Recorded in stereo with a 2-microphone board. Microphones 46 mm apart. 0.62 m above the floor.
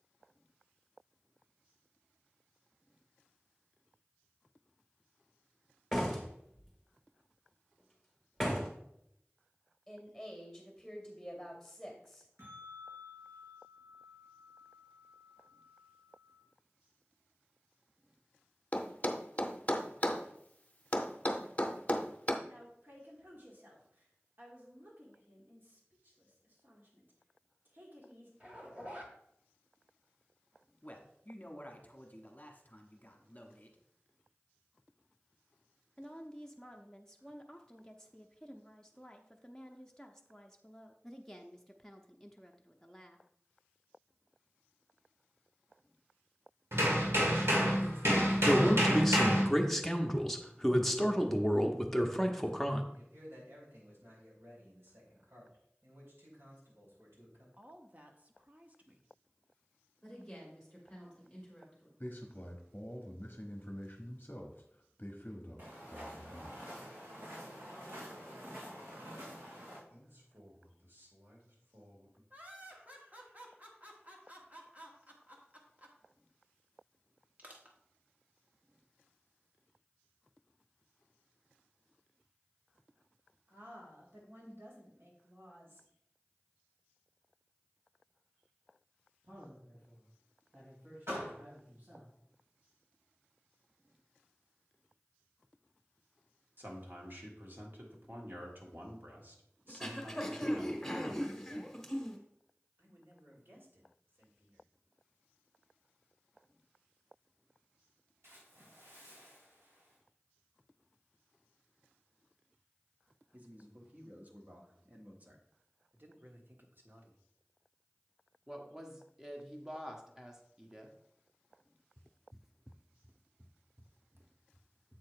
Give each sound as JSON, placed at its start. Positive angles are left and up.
{"t": 5.9, "sound": "a door slam", "side_deg": 0, "distance_m": 2.0}
{"t": 9.9, "sound": "a woman speaking", "side_deg": 0, "distance_m": 2.5}
{"t": 12.4, "sound": "a bell", "side_deg": -75, "distance_m": 4.5}
{"t": 18.7, "sound": "a thud", "side_deg": 35, "distance_m": 0.6}
{"t": 22.5, "sound": "a woman speaking", "side_deg": -50, "distance_m": 1.8}
{"t": 28.4, "sound": "a zipper", "side_deg": -30, "distance_m": 1.5}
{"t": 30.8, "sound": "a man speaking", "side_deg": 35, "distance_m": 1.0}
{"t": 36.0, "sound": "a woman speaking", "side_deg": 10, "distance_m": 0.6}
{"t": 41.0, "sound": "a woman speaking", "side_deg": 5, "distance_m": 0.6}
{"t": 46.7, "sound": "hammering", "side_deg": -70, "distance_m": 1.5}
{"t": 48.5, "sound": "a man speaking", "side_deg": 5, "distance_m": 0.9}
{"t": 52.9, "sound": "a man speaking", "side_deg": -65, "distance_m": 3.5}
{"t": 57.6, "sound": "a woman speaking", "side_deg": -35, "distance_m": 0.9}
{"t": 60.0, "sound": "a woman speaking", "side_deg": 0, "distance_m": 2.0}
{"t": 62.0, "sound": "a man speaking", "side_deg": 30, "distance_m": 0.9}
{"t": 65.6, "sound": "footsteps", "side_deg": -55, "distance_m": 3.0}
{"t": 69.9, "sound": "a man speaking", "side_deg": -65, "distance_m": 2.0}
{"t": 72.3, "sound": "laughter", "side_deg": -35, "distance_m": 1.4}
{"t": 77.4, "sound": "crushing", "side_deg": -40, "distance_m": 1.1}
{"t": 83.5, "sound": "a woman speaking", "side_deg": -65, "distance_m": 2.5}
{"t": 89.2, "sound": "a man speaking", "side_deg": -50, "distance_m": 3.5}
{"t": 91.1, "sound": "a door slam", "side_deg": -75, "distance_m": 3.5}
{"t": 96.6, "sound": "a man speaking", "side_deg": -50, "distance_m": 1.6}
{"t": 99.7, "sound": "throat clearing", "side_deg": 10, "distance_m": 1.1}
{"t": 102.8, "sound": "a man speaking", "side_deg": -60, "distance_m": 2.0}
{"t": 108.2, "sound": "a splash", "side_deg": -70, "distance_m": 3.5}
{"t": 113.3, "sound": "a man speaking", "side_deg": -40, "distance_m": 1.2}
{"t": 115.9, "sound": "a man speaking", "side_deg": -50, "distance_m": 1.2}
{"t": 118.5, "sound": "a woman speaking", "side_deg": -10, "distance_m": 1.0}
{"t": 122.0, "sound": "footsteps", "side_deg": 25, "distance_m": 0.6}